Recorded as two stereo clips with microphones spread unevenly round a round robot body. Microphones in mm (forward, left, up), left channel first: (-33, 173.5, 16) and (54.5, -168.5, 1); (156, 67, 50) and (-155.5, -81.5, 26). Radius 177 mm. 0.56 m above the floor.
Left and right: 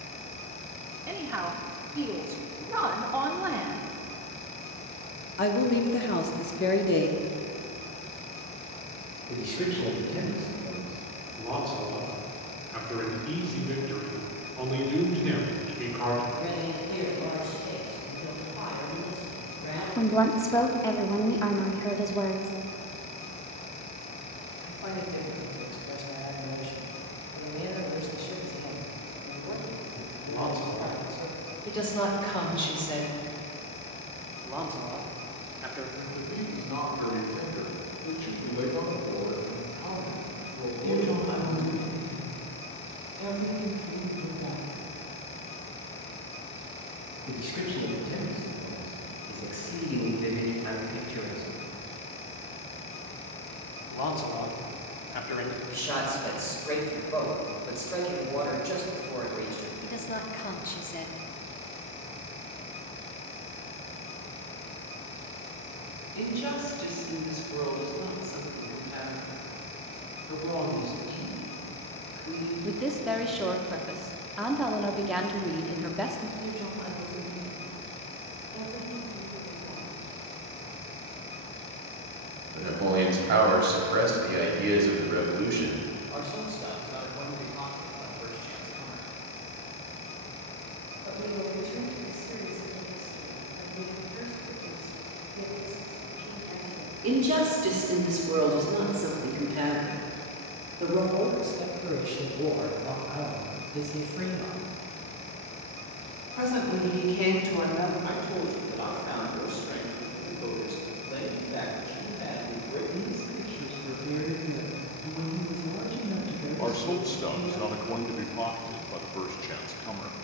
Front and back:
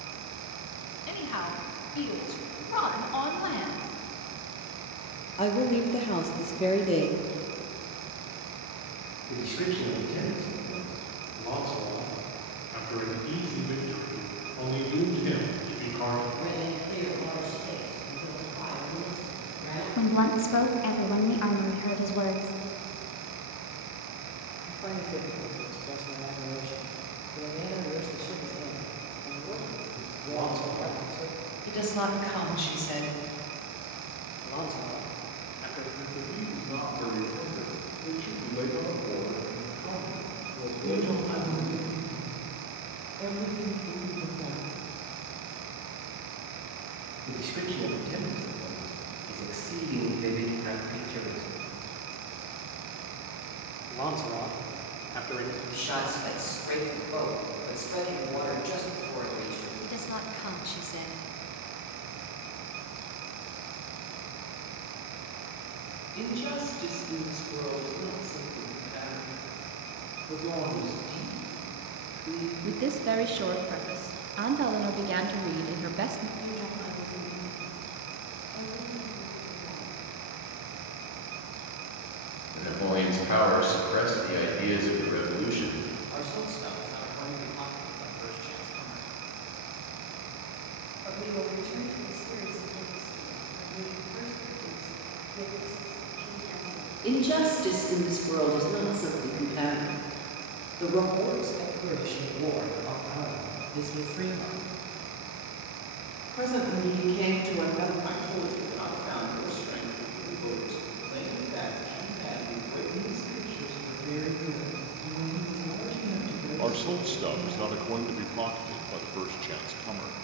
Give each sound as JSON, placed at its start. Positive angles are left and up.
{"t": 1.1, "sound": "a woman speaking", "azimuth_deg": 5, "distance_m": 0.9}
{"t": 5.4, "sound": "a woman speaking", "azimuth_deg": 85, "distance_m": 0.6}
{"t": 9.3, "sound": "a man speaking", "azimuth_deg": 35, "distance_m": 2.5}
{"t": 11.4, "sound": "a man speaking", "azimuth_deg": 15, "distance_m": 1.9}
{"t": 16.3, "sound": "a man speaking", "azimuth_deg": 60, "distance_m": 1.7}
{"t": 20.0, "sound": "a woman speaking", "azimuth_deg": 25, "distance_m": 0.7}
{"t": 24.6, "sound": "a man speaking", "azimuth_deg": 105, "distance_m": 1.7}
{"t": 30.3, "sound": "a man speaking", "azimuth_deg": 145, "distance_m": 2.5}
{"t": 31.6, "sound": "a woman speaking", "azimuth_deg": 25, "distance_m": 1.7}
{"t": 34.4, "sound": "a man speaking", "azimuth_deg": -5, "distance_m": 0.9}
{"t": 36.0, "sound": "a man speaking", "azimuth_deg": 80, "distance_m": 2.0}
{"t": 40.8, "sound": "a woman speaking", "azimuth_deg": 115, "distance_m": 2.5}
{"t": 47.3, "sound": "a man speaking", "azimuth_deg": 145, "distance_m": 3.0}
{"t": 53.9, "sound": "a man speaking", "azimuth_deg": 110, "distance_m": 1.1}
{"t": 55.7, "sound": "a man speaking", "azimuth_deg": 20, "distance_m": 2.0}
{"t": 59.8, "sound": "a woman speaking", "azimuth_deg": 45, "distance_m": 0.8}
{"t": 66.1, "sound": "a woman speaking", "azimuth_deg": 90, "distance_m": 3.0}
{"t": 72.6, "sound": "a woman speaking", "azimuth_deg": -160, "distance_m": 0.7}
{"t": 76.4, "sound": "a woman speaking", "azimuth_deg": 30, "distance_m": 2.0}
{"t": 82.5, "sound": "a man speaking", "azimuth_deg": -15, "distance_m": 2.0}
{"t": 86.1, "sound": "a man speaking", "azimuth_deg": -175, "distance_m": 2.5}
{"t": 91.0, "sound": "a woman speaking", "azimuth_deg": 125, "distance_m": 3.0}
{"t": 97.0, "sound": "a woman speaking", "azimuth_deg": -45, "distance_m": 1.3}
{"t": 101.1, "sound": "a man speaking", "azimuth_deg": -165, "distance_m": 2.5}
{"t": 106.3, "sound": "a woman speaking", "azimuth_deg": 100, "distance_m": 1.9}
{"t": 108.0, "sound": "a man speaking", "azimuth_deg": 40, "distance_m": 3.0}
{"t": 112.9, "sound": "a woman speaking", "azimuth_deg": -170, "distance_m": 2.5}
{"t": 116.6, "sound": "a man speaking", "azimuth_deg": 175, "distance_m": 0.6}